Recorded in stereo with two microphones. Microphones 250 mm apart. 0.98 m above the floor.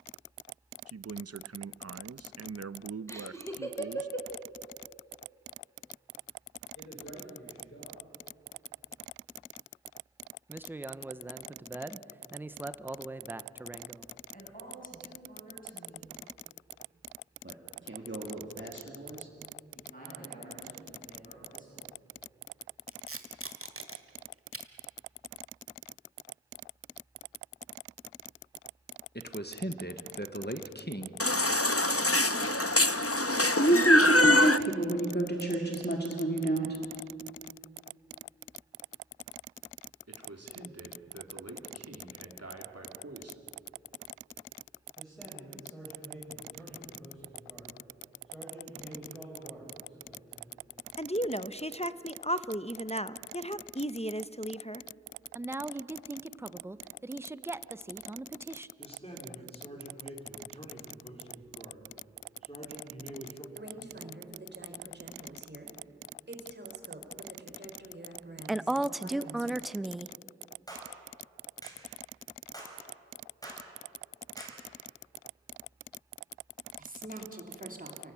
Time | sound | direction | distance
0.9 | a man speaking | 70° right (ahead or behind) | 0.5 m
3.1 | laughter | 10° left (ahead or behind) | 3.5 m
6.8 | a man speaking | 55° left (ahead or behind) | 4.5 m
10.5 | a man speaking | 10° right (ahead or behind) | 0.8 m
14.3 | a woman speaking | 35° left (ahead or behind) | 6.5 m
17.4 | a man speaking | 50° right (ahead or behind) | 2.5 m
19.8 | a man speaking | 45° left (ahead or behind) | 9 m
22.9 | tape being pulled | 60° right (ahead or behind) | 1.6 m
29.1 | a man speaking | 40° left (ahead or behind) | 1.1 m
31.2 | a baby crying | 65° left (ahead or behind) | 0.6 m
33.6 | a woman speaking | 40° left (ahead or behind) | 2.0 m
40.1 | a man speaking | 75° right (ahead or behind) | 2.5 m
45.0 | a man speaking | centre (ahead or behind) | 5.5 m
51.0 | a woman speaking | 25° left (ahead or behind) | 0.6 m
55.4 | a woman speaking | 10° right (ahead or behind) | 0.6 m
58.8 | a man speaking | 25° left (ahead or behind) | 3.5 m
63.5 | a woman speaking | 45° right (ahead or behind) | 4 m
68.5 | a woman speaking | centre (ahead or behind) | 0.5 m
70.7 | a clap | 15° left (ahead or behind) | 5.5 m
76.8 | a woman speaking | 35° right (ahead or behind) | 3 m